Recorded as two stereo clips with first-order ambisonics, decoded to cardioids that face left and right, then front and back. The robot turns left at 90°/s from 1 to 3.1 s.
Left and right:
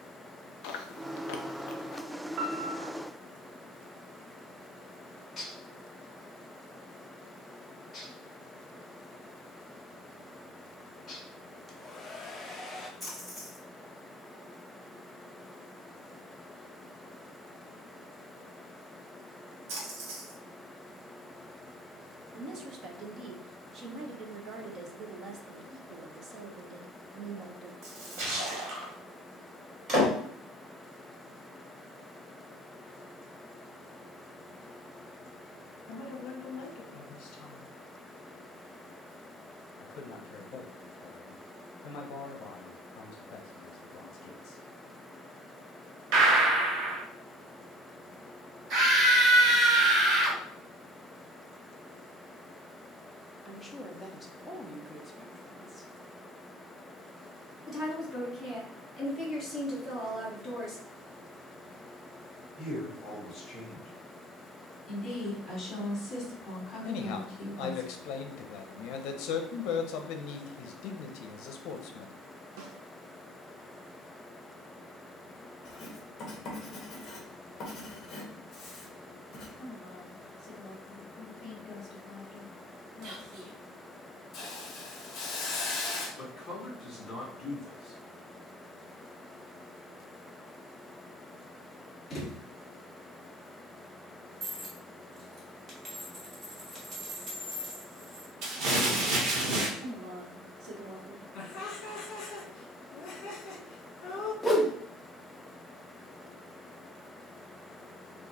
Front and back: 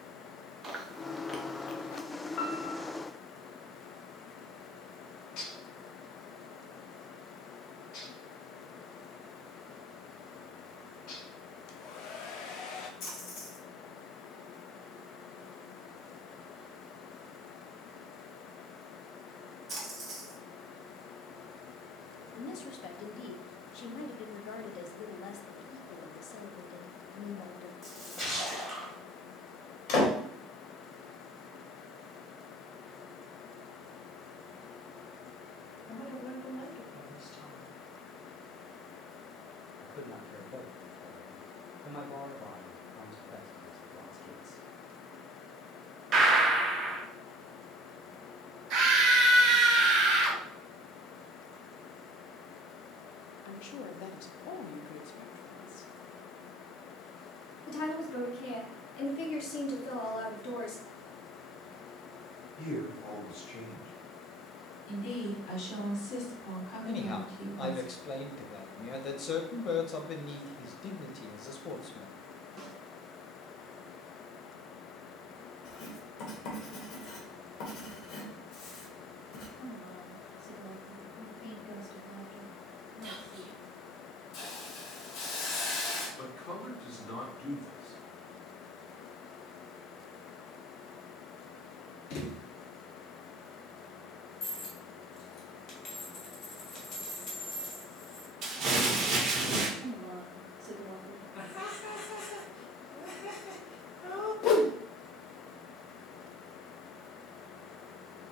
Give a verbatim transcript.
In this respect, indeed, she might have been regarded as little less than the equal of the celebrated Niemöller. I might have learned the microphone this time. I could not care better for her, and my bar line comes best with lost kids. I'm sure that is all you could expect from us. The time was broken here, and the figures seemed to fill all out of doors. Here, all was changed. Indeed, I shall insist upon coming. Anyhow, I've explained to Vladimir that certain birds are beneath his dignity as a sportsman. Do this.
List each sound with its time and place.
0.6 s chewing: 105° left, 0.7 m; by 2.0 s 15° left, 0.7 m
2.4 s a piano: 50° right, 0.6 m; by 2.9 s 100° right, 0.6 m
5.3 s dishes clattering: 10° left, 2 m
11.7 s a hair dryer: 10° left, 0.7 m
13.0 s a splash: 15° right, 2 m
19.7 s a splash: 100° right, 1.6 m
22.3 s a woman speaking: 35° right, 0.7 m
27.8 s a splash: 70° right, 1.7 m
29.9 s a door slam: 30° right, 1.8 m
35.9 s a woman speaking: 50° left, 1.5 m
39.8 s a man speaking: 55° left, 0.9 m
46.1 s a gunshot: 110° right, 1.1 m
48.7 s a scream: 130° right, 2 m
53.5 s a woman speaking: straight ahead, 0.7 m
57.7 s a woman speaking: 10° right, 1.7 m
62.6 s a man speaking: 10° right, 2 m
64.9 s a woman speaking: 5° left, 2.5 m
66.8 s a man speaking: 55° left, 0.8 m
72.6 s a snare drum: 90° right, 1.0 m
75.7 s writing: 25° left, 1.6 m
79.6 s a woman speaking: 10° left, 2.5 m
83.0 s whispering: 120° right, 1.8 m
84.3 s a hiss: 30° left, 1.5 m
86.2 s a man speaking: 5° left, 2.5 m
92.1 s a thud: 10° left, 1.5 m
94.4 s a dropped coin: 35° right, 1.4 m
98.4 s crumpling: 120° right, 1.7 m
99.8 s a woman speaking: 110° right, 2 m
101.3 s laughter: 45° left, 1.7 m
104.4 s a whoosh: 10° left, 0.5 m